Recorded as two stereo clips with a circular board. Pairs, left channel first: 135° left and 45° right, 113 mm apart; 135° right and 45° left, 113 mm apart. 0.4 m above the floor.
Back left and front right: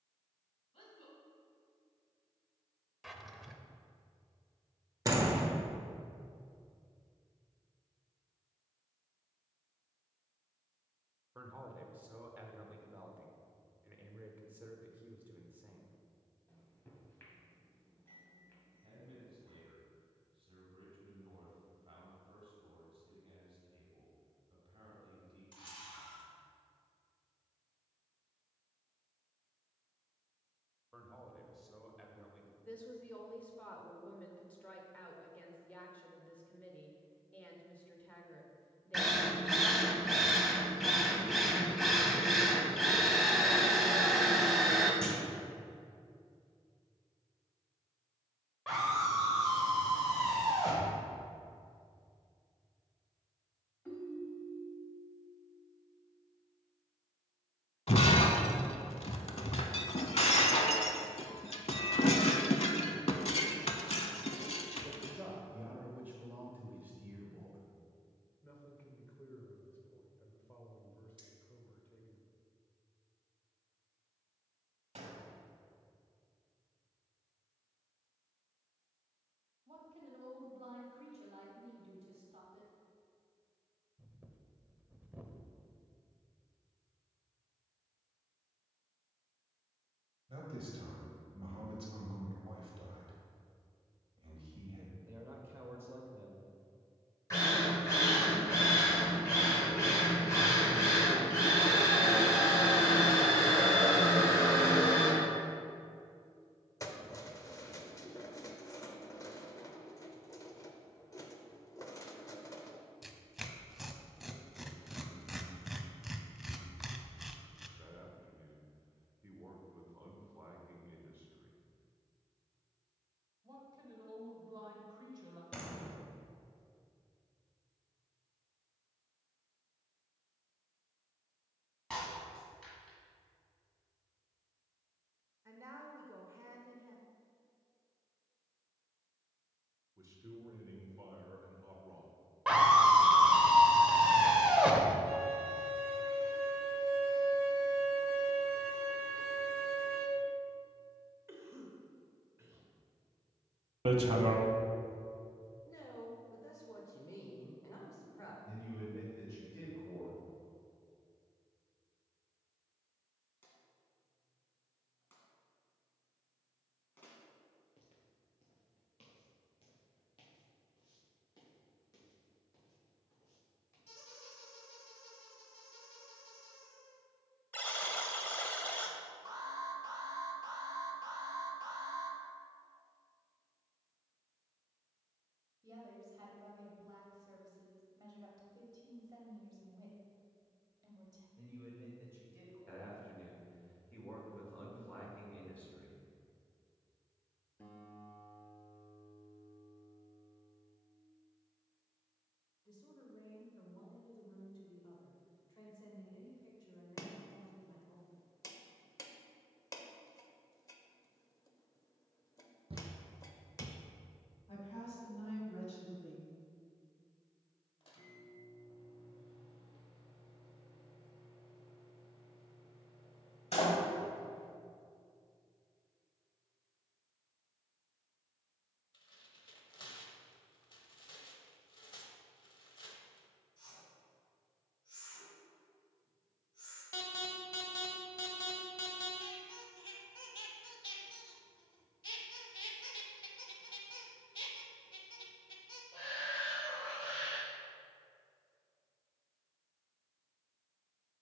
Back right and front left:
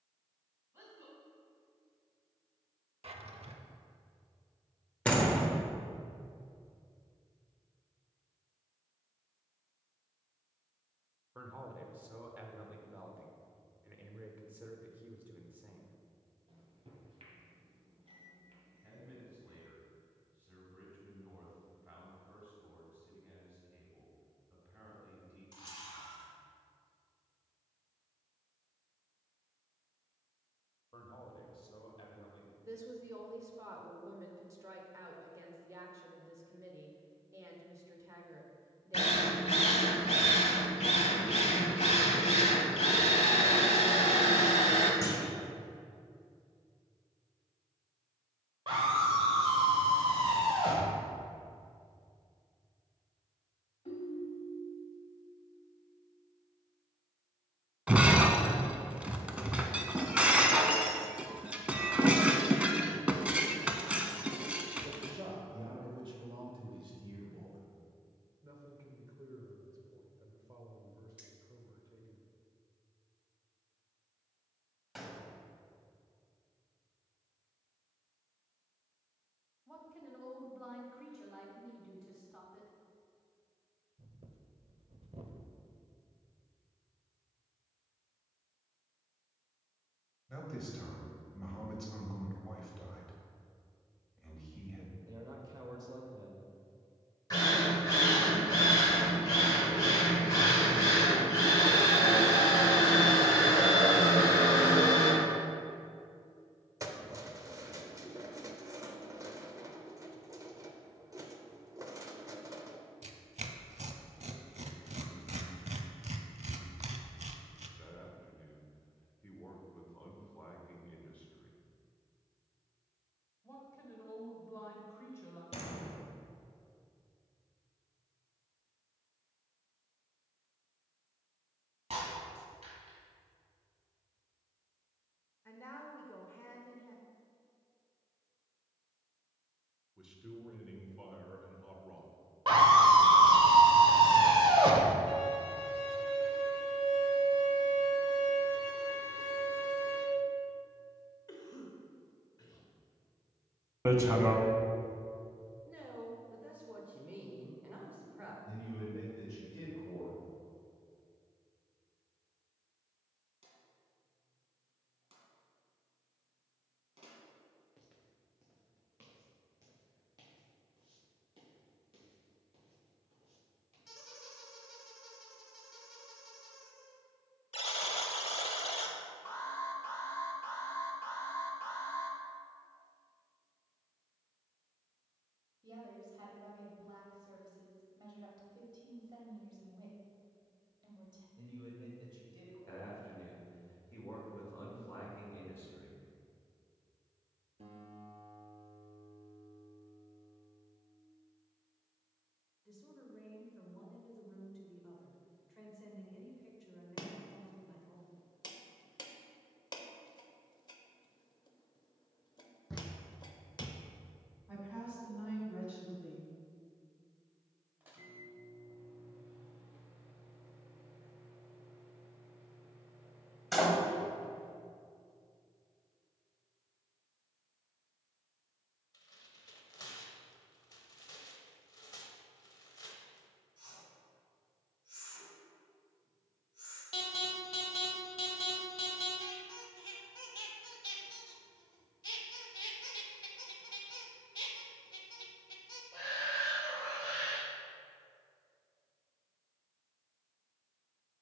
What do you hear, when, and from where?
0.7 s a woman speaking: 110° left, 2.5 m
3.0 s a drawer: 45° left, 0.6 m
5.0 s a door slam: 65° right, 1.0 m
11.3 s a man speaking: straight ahead, 0.8 m
16.5 s a microwave: 65° left, 1.6 m
18.8 s a man speaking: 25° right, 2 m
25.5 s a camera shutter: 175° left, 2.0 m
30.9 s a man speaking: 135° right, 1.2 m
32.6 s a woman speaking: 70° left, 0.9 m
38.9 s a drill: 135° right, 0.9 m
45.0 s a clunk: 145° right, 0.9 m
48.7 s a scream: 45° left, 1.5 m
53.9 s a ringtone: 155° right, 1.6 m
57.9 s breaking glass: 120° left, 0.5 m
64.8 s a man speaking: 25° left, 1.1 m
68.4 s a man speaking: 75° left, 1.0 m
71.2 s keys jangling: 30° right, 0.8 m
75.0 s a gunshot: 45° right, 0.9 m
79.7 s a woman speaking: 50° right, 1.8 m
84.0 s breathing: 30° left, 0.5 m
90.3 s a man speaking: 50° right, 1.8 m
95.1 s a man speaking: 10° left, 1.1 m
97.3 s a drill: 175° right, 1.9 m
106.8 s keys jangling: 90° left, 0.6 m
113.0 s tearing paper: 45° left, 0.5 m
117.8 s a man speaking: 80° right, 0.8 m
123.4 s a woman speaking: 80° right, 1.6 m
125.5 s a door slam: 145° right, 1.2 m
131.9 s breaking glass: 55° left, 2 m
135.4 s a woman speaking: 85° right, 1.0 m
140.0 s a man speaking: 35° right, 0.9 m
142.5 s a scream: 35° left, 1.2 m
145.1 s a violin: 15° left, 1.2 m
151.3 s a cough: 100° right, 1.1 m
153.8 s hammering: 20° right, 0.7 m
155.7 s a woman speaking: 110° left, 0.9 m
158.4 s a man speaking: straight behind, 1.6 m
163.4 s a drawer: 65° left, 1.9 m
167.8 s footsteps: 135° left, 2.5 m; by 173.8 s 70° left, 5 m
173.9 s a squeak: 130° left, 1.6 m
177.5 s a buzzer: 150° right, 0.7 m
179.2 s an alarm: 80° right, 0.8 m
185.6 s a woman speaking: 5° left, 1.6 m
191.4 s a man speaking: 15° left, 1.5 m
192.7 s a man speaking: 165° right, 1.5 m
197.6 s a guitar: 60° left, 1.2 m
202.7 s a woman speaking: 135° left, 1.7 m
207.0 s chopping: 175° right, 0.6 m
212.7 s a thud: 50° right, 0.7 m
214.5 s a woman speaking: 120° left, 2.5 m
217.8 s a microwave: 115° left, 1.2 m
223.5 s a door slam: 135° left, 1.1 m
228.9 s tearing paper: 175° left, 0.9 m
233.6 s a whoosh: 90° left, 2 m
236.9 s an alarm: 165° right, 1.1 m
239.2 s a squeak: straight behind, 0.8 m
245.9 s a shout: 130° left, 1.8 m